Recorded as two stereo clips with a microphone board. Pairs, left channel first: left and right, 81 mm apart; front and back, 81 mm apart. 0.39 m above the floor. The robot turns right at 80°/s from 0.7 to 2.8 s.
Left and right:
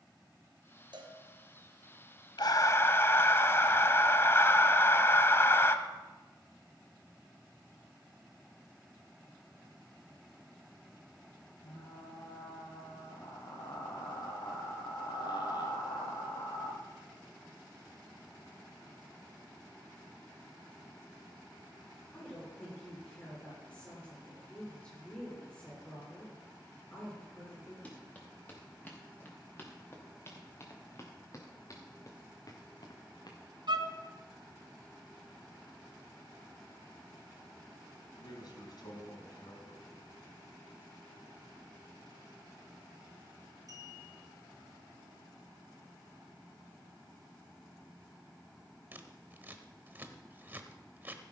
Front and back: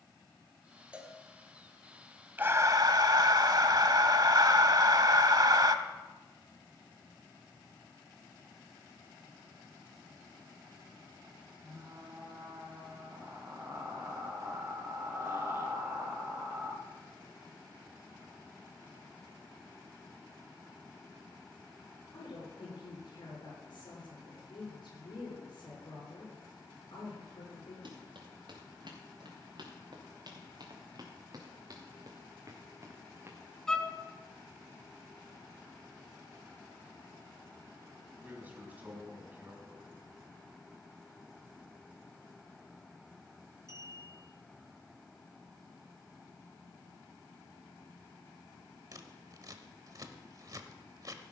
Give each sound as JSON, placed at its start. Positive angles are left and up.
{"t": 0.9, "sound": "a cowbell", "azimuth_deg": -105, "distance_m": 1.6}
{"t": 2.4, "sound": "breathing", "azimuth_deg": 115, "distance_m": 0.7}
{"t": 11.6, "sound": "frying", "azimuth_deg": 120, "distance_m": 3.0}
{"t": 22.1, "sound": "a woman speaking", "azimuth_deg": 15, "distance_m": 7.0}
{"t": 27.9, "sound": "running footsteps", "azimuth_deg": 165, "distance_m": 4.5}
{"t": 33.7, "sound": "a violin", "azimuth_deg": -80, "distance_m": 1.0}
{"t": 38.2, "sound": "a man speaking", "azimuth_deg": 115, "distance_m": 3.5}
{"t": 43.7, "sound": "a clink", "azimuth_deg": -130, "distance_m": 4.0}
{"t": 48.9, "sound": "scissors", "azimuth_deg": -150, "distance_m": 1.0}